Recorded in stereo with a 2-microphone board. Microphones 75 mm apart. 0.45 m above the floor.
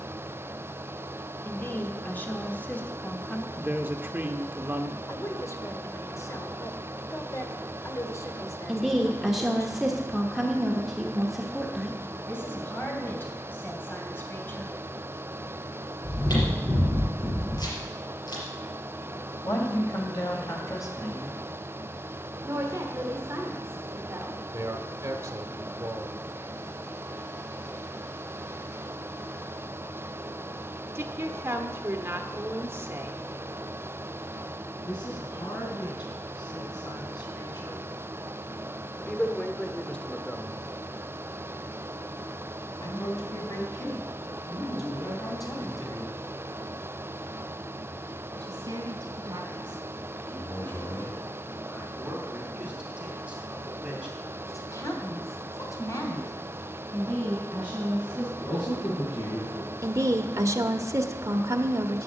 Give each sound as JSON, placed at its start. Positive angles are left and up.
{"t": 1.4, "sound": "a woman speaking", "side_deg": 25, "distance_m": 1.4}
{"t": 3.5, "sound": "a woman speaking", "side_deg": -25, "distance_m": 0.8}
{"t": 5.1, "sound": "a woman speaking", "side_deg": 45, "distance_m": 1.5}
{"t": 8.7, "sound": "a woman speaking", "side_deg": 0, "distance_m": 1.2}
{"t": 12.3, "sound": "a woman speaking", "side_deg": 25, "distance_m": 3.0}
{"t": 16.0, "sound": "chewing", "side_deg": 65, "distance_m": 5.0}
{"t": 19.4, "sound": "a man speaking", "side_deg": 55, "distance_m": 2.5}
{"t": 22.4, "sound": "a woman speaking", "side_deg": -35, "distance_m": 1.7}
{"t": 24.5, "sound": "a man speaking", "side_deg": -40, "distance_m": 1.2}
{"t": 30.9, "sound": "a woman speaking", "side_deg": -30, "distance_m": 1.0}
{"t": 34.8, "sound": "a woman speaking", "side_deg": 70, "distance_m": 3.5}
{"t": 39.0, "sound": "a man speaking", "side_deg": 15, "distance_m": 1.2}
{"t": 42.8, "sound": "a man speaking", "side_deg": 55, "distance_m": 3.5}
{"t": 48.4, "sound": "a woman speaking", "side_deg": -50, "distance_m": 3.5}
{"t": 50.2, "sound": "a man speaking", "side_deg": 25, "distance_m": 5.0}
{"t": 52.0, "sound": "a man speaking", "side_deg": -15, "distance_m": 3.5}
{"t": 54.5, "sound": "a woman speaking", "side_deg": 50, "distance_m": 2.5}
{"t": 56.9, "sound": "a woman speaking", "side_deg": 5, "distance_m": 3.0}
{"t": 58.4, "sound": "a man speaking", "side_deg": 75, "distance_m": 4.5}
{"t": 59.8, "sound": "a woman speaking", "side_deg": -40, "distance_m": 1.0}